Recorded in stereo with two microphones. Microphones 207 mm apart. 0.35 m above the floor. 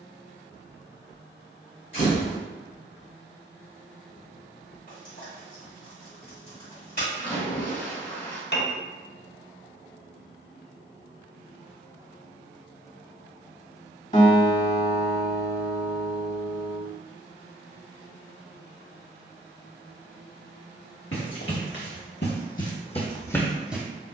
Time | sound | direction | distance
1.9 | a camera shutter | 65° left (ahead or behind) | 1.8 m
4.9 | frying | 65° left (ahead or behind) | 2.0 m
7.1 | a splash | 55° left (ahead or behind) | 1.5 m
8.5 | a piano | 55° left (ahead or behind) | 0.5 m
14.1 | a guitar | 45° left (ahead or behind) | 1.6 m
21.1 | running footsteps | 75° left (ahead or behind) | 1.5 m